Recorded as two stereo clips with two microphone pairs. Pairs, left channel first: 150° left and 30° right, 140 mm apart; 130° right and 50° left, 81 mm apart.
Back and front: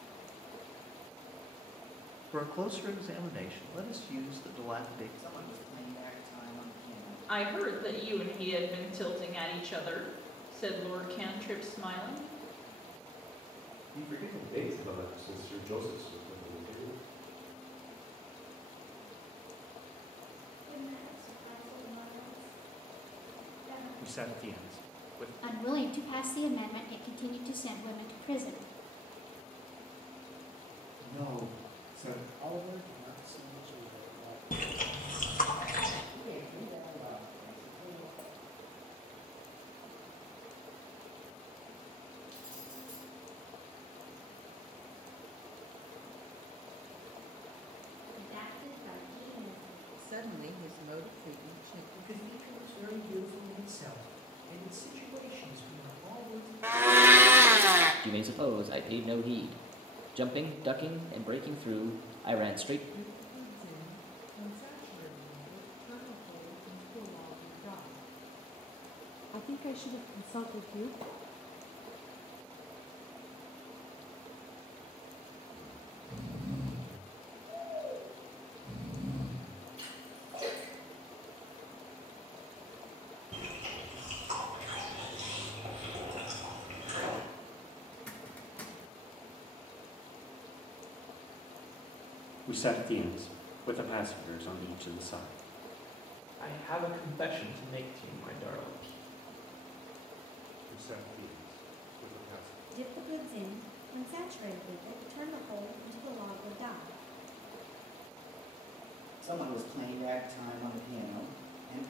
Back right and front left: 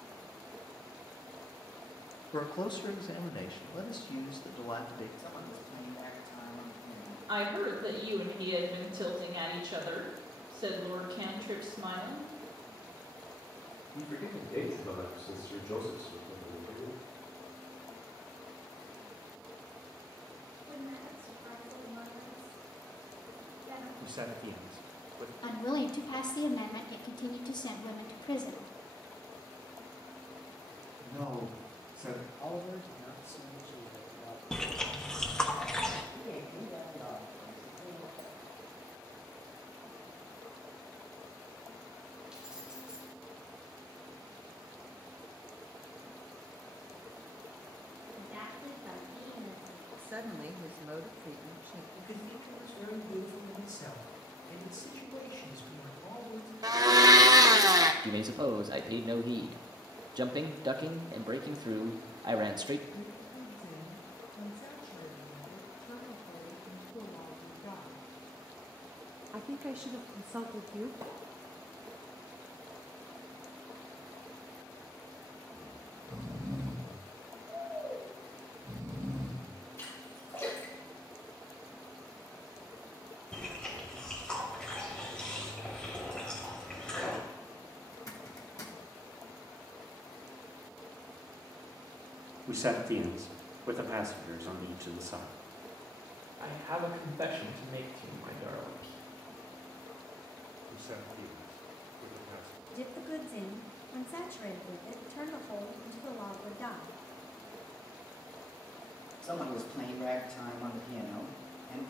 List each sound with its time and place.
2.3 s a man speaking: 110° right, 1.1 m
5.2 s a man speaking: 150° right, 2.5 m
7.3 s a woman speaking: 70° left, 1.8 m
13.9 s a man speaking: 75° right, 4 m
20.7 s a woman speaking: 5° right, 4.5 m
24.0 s a man speaking: 60° left, 1.1 m
25.4 s a woman speaking: 155° right, 1.1 m
31.0 s a man speaking: 25° right, 4.5 m
32.4 s a man speaking: 75° right, 1.4 m
34.5 s chewing: 150° left, 1.1 m
36.1 s a man speaking: 50° right, 4 m
38.2 s a clink: 60° left, 4 m
42.3 s keys jangling: 30° right, 3.5 m
48.2 s a woman speaking: 15° right, 1.8 m
49.9 s a woman speaking: 15° right, 0.9 m
51.9 s a man speaking: 95° right, 3 m
56.6 s a blender: 45° left, 0.6 m
58.0 s a man speaking: 25° left, 0.7 m
62.9 s a woman speaking: 155° right, 1.2 m
69.3 s a woman speaking: 115° left, 0.5 m
71.0 s a splash: 15° left, 5.5 m
75.5 s snoring: 15° left, 5 m
79.8 s a splash: 75° right, 5 m
83.3 s chewing: 55° right, 3 m
87.9 s a zipper: 135° right, 1.3 m
92.5 s a man speaking: 100° left, 1.2 m
96.4 s a woman speaking: 85° left, 2 m
98.8 s whispering: 90° right, 0.7 m
100.7 s a man speaking: 30° left, 1.6 m
102.7 s a woman speaking: 70° right, 1.3 m
109.2 s a man speaking: 50° right, 4 m